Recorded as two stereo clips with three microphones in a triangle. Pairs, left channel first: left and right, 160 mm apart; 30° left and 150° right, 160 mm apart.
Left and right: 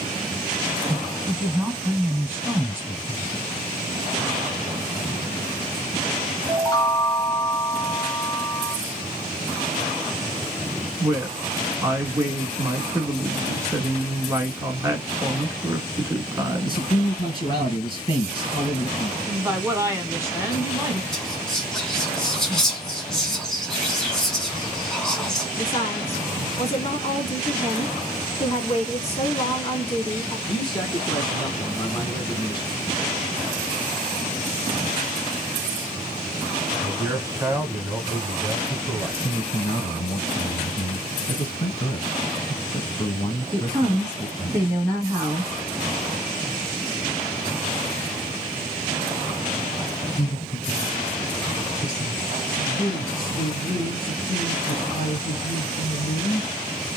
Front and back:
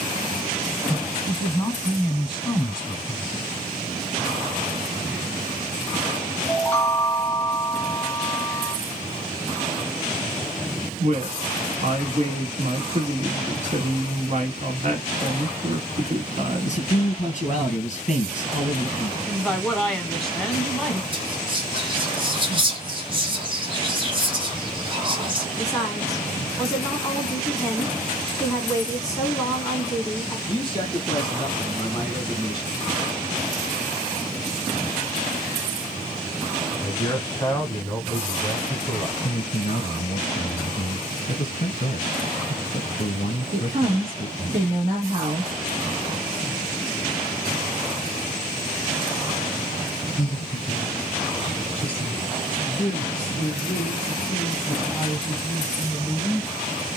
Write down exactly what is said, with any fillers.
It did not bring any stones with it. Well, I waived my privilege of setting right on that point for a fitted time. The supreme punctuality was faint, already out. By what I understand, light. Besides, was it not all due to him, who had waited so long on duty? You sacrificed nothing by my resignation. My dearest child, you don't need to doubt me for life. You came out on what it was quite good. But for one it comes, they know not how.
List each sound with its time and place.
0.9 s a woman speaking: 15° right, 1.2 m
6.5 s a chime: 95° left, 1.6 m
11.0 s a woman speaking: 155° right, 1.5 m
16.6 s a man speaking: 40° left, 2.5 m
19.3 s a woman speaking: 50° right, 1.4 m
21.1 s whispering: 175° left, 1.8 m
25.6 s a woman speaking: 85° left, 1.9 m
30.5 s a man speaking: 55° left, 1.3 m
36.8 s a man speaking: 30° right, 1.1 m
39.2 s a man speaking: 45° left, 2 m
43.5 s a woman speaking: 140° right, 1.3 m
50.2 s a woman speaking: 75° left, 2.5 m
52.6 s a man speaking: 95° left, 2 m